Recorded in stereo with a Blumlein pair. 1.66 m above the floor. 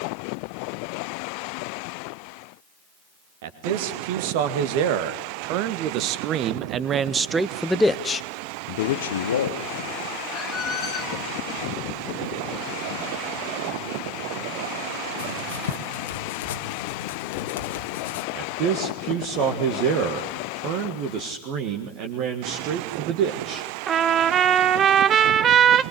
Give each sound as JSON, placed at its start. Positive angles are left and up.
{"t": 3.4, "sound": "a man speaking", "azimuth_deg": -55, "distance_m": 2.5}
{"t": 10.3, "sound": "a squeak", "azimuth_deg": 30, "distance_m": 3.0}
{"t": 15.2, "sound": "writing", "azimuth_deg": 60, "distance_m": 1.7}
{"t": 18.3, "sound": "a man speaking", "azimuth_deg": -40, "distance_m": 1.8}
{"t": 23.9, "sound": "a trumpet", "azimuth_deg": -25, "distance_m": 0.8}